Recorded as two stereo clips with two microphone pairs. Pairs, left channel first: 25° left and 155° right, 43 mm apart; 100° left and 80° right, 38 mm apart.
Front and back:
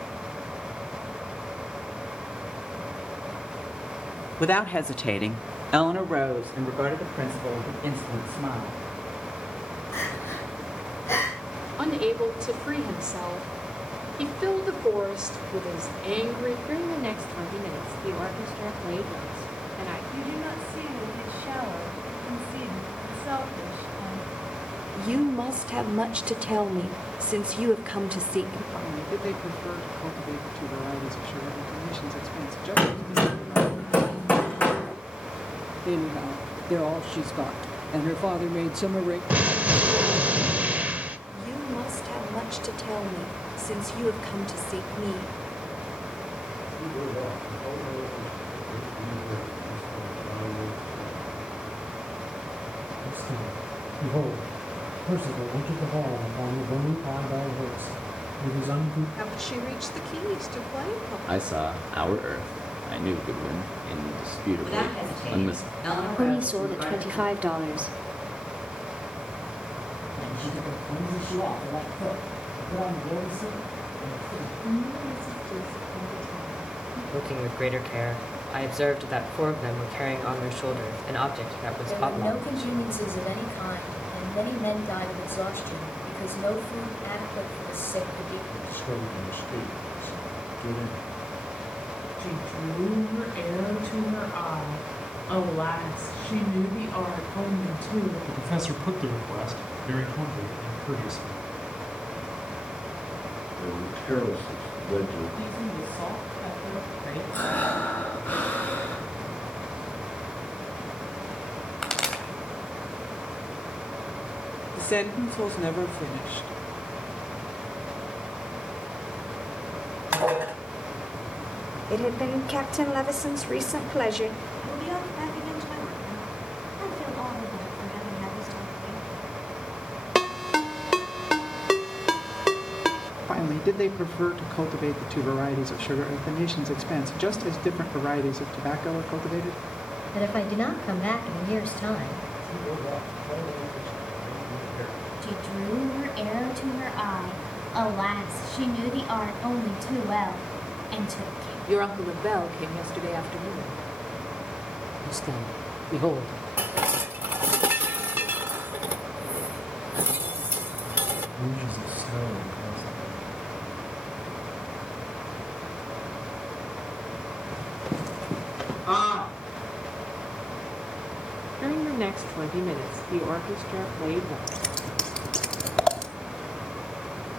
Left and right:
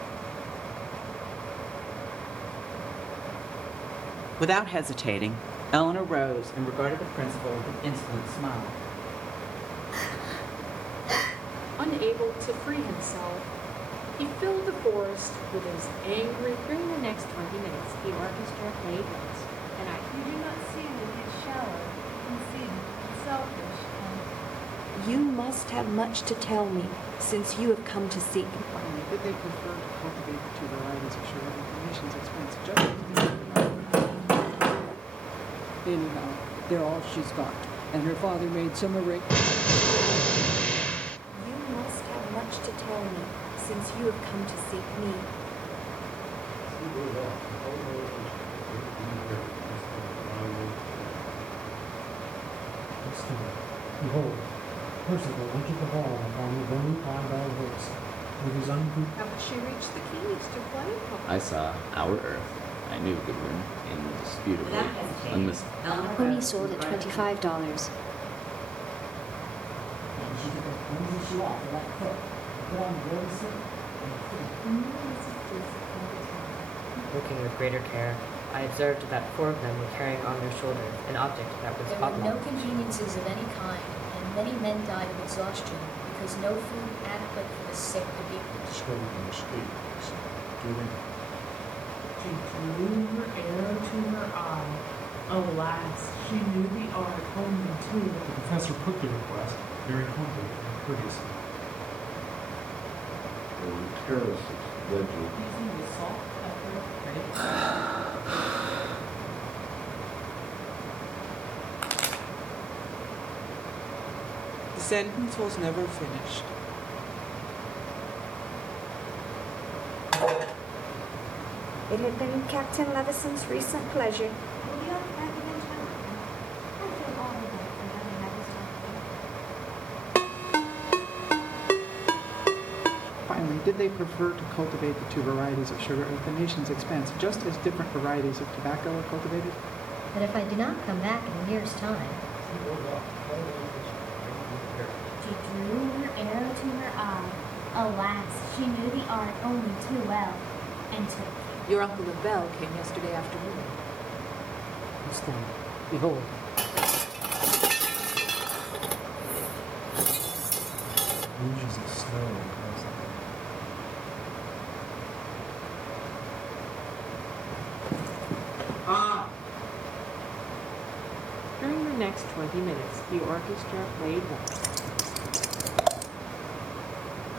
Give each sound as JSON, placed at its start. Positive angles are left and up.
{"t": 4.4, "sound": "a woman speaking", "azimuth_deg": 10, "distance_m": 0.9}
{"t": 9.9, "sound": "crying", "azimuth_deg": 20, "distance_m": 5.0}
{"t": 11.8, "sound": "a woman speaking", "azimuth_deg": -95, "distance_m": 1.8}
{"t": 16.7, "sound": "a woman speaking", "azimuth_deg": 175, "distance_m": 1.0}
{"t": 20.1, "sound": "a woman speaking", "azimuth_deg": -115, "distance_m": 2.5}
{"t": 25.0, "sound": "a woman speaking", "azimuth_deg": 150, "distance_m": 1.0}
{"t": 28.7, "sound": "a man speaking", "azimuth_deg": 40, "distance_m": 1.3}
{"t": 32.8, "sound": "hammering", "azimuth_deg": -30, "distance_m": 9.0}
{"t": 35.9, "sound": "a woman speaking", "azimuth_deg": 145, "distance_m": 0.6}
{"t": 39.3, "sound": "an explosion", "azimuth_deg": 155, "distance_m": 0.7}
{"t": 41.3, "sound": "a woman speaking", "azimuth_deg": -55, "distance_m": 1.4}
{"t": 46.6, "sound": "a man speaking", "azimuth_deg": 5, "distance_m": 9.5}
{"t": 53.0, "sound": "a man speaking", "azimuth_deg": -125, "distance_m": 2.5}
{"t": 59.2, "sound": "a woman speaking", "azimuth_deg": 105, "distance_m": 1.7}
{"t": 61.3, "sound": "a man speaking", "azimuth_deg": -120, "distance_m": 0.8}
{"t": 64.6, "sound": "a woman speaking", "azimuth_deg": -45, "distance_m": 7.0}
{"t": 66.2, "sound": "a woman speaking", "azimuth_deg": 180, "distance_m": 1.2}
{"t": 70.2, "sound": "a man speaking", "azimuth_deg": -25, "distance_m": 4.5}
{"t": 74.6, "sound": "a woman speaking", "azimuth_deg": 85, "distance_m": 6.5}
{"t": 77.1, "sound": "a man speaking", "azimuth_deg": -80, "distance_m": 1.7}
{"t": 81.9, "sound": "a woman speaking", "azimuth_deg": 15, "distance_m": 3.5}
{"t": 88.5, "sound": "a man speaking", "azimuth_deg": 0, "distance_m": 2.5}
{"t": 92.2, "sound": "a woman speaking", "azimuth_deg": 70, "distance_m": 5.5}
{"t": 98.3, "sound": "a man speaking", "azimuth_deg": -80, "distance_m": 4.0}
{"t": 103.6, "sound": "a man speaking", "azimuth_deg": -30, "distance_m": 6.5}
{"t": 105.4, "sound": "a woman speaking", "azimuth_deg": 70, "distance_m": 3.5}
{"t": 107.3, "sound": "breathing", "azimuth_deg": -20, "distance_m": 5.0}
{"t": 111.8, "sound": "a pop", "azimuth_deg": 95, "distance_m": 3.0}
{"t": 114.8, "sound": "a woman speaking", "azimuth_deg": 25, "distance_m": 1.3}
{"t": 120.1, "sound": "dishes clattering", "azimuth_deg": 165, "distance_m": 2.5}
{"t": 121.9, "sound": "a woman speaking", "azimuth_deg": -80, "distance_m": 1.3}
{"t": 124.6, "sound": "a woman speaking", "azimuth_deg": 110, "distance_m": 5.0}
{"t": 130.2, "sound": "a ringtone", "azimuth_deg": 120, "distance_m": 1.0}
{"t": 133.3, "sound": "a man speaking", "azimuth_deg": 75, "distance_m": 1.3}
{"t": 140.1, "sound": "a woman speaking", "azimuth_deg": -30, "distance_m": 2.5}
{"t": 142.4, "sound": "a man speaking", "azimuth_deg": 35, "distance_m": 10.0}
{"t": 145.2, "sound": "a woman speaking", "azimuth_deg": -65, "distance_m": 3.5}
{"t": 151.7, "sound": "a woman speaking", "azimuth_deg": 160, "distance_m": 1.5}
{"t": 155.1, "sound": "a man speaking", "azimuth_deg": 100, "distance_m": 1.2}
{"t": 156.6, "sound": "dishes clattering", "azimuth_deg": -170, "distance_m": 0.7}
{"t": 161.4, "sound": "a man speaking", "azimuth_deg": 160, "distance_m": 2.0}
{"t": 167.5, "sound": "running footsteps", "azimuth_deg": 105, "distance_m": 5.0}
{"t": 168.9, "sound": "a scream", "azimuth_deg": 105, "distance_m": 4.0}
{"t": 171.6, "sound": "a woman speaking", "azimuth_deg": -125, "distance_m": 0.9}
{"t": 174.5, "sound": "scissors", "azimuth_deg": -15, "distance_m": 0.8}